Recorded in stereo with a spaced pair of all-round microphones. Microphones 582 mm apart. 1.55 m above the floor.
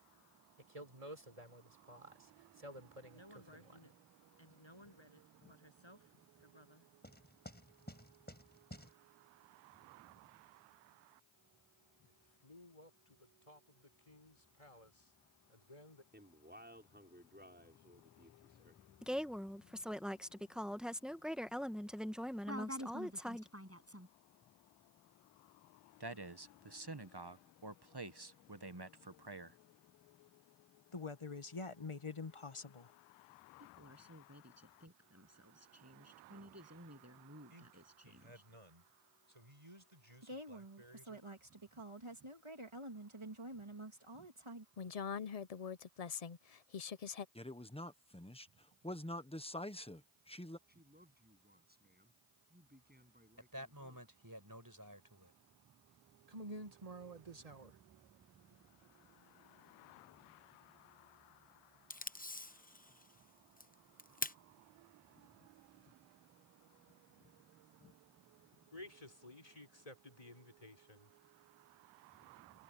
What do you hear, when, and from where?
0.6 s a man speaking: 70° right (ahead or behind)
3.1 s a woman speaking: 45° left (ahead or behind)
7.0 s knocking: 15° left (ahead or behind)
12.1 s a man speaking: 70° left (ahead or behind)
16.1 s a man speaking: 15° right (ahead or behind)
19.0 s a woman speaking: centre (ahead or behind)
22.5 s a woman speaking: 25° right (ahead or behind)
26.0 s a man speaking: 40° right (ahead or behind)
30.9 s a woman speaking: 55° left (ahead or behind)
33.6 s a woman speaking: 25° right (ahead or behind)
37.5 s a man speaking: 60° right (ahead or behind)
40.2 s a woman speaking: 50° right (ahead or behind)
44.8 s a woman speaking: 75° left (ahead or behind)
47.4 s a man speaking: 10° left (ahead or behind)
50.7 s a man speaking: 15° right (ahead or behind)
53.4 s a man speaking: 35° right (ahead or behind)
56.3 s a man speaking: 90° right
61.9 s tape being pulled: 15° left (ahead or behind)
68.7 s a man speaking: 85° left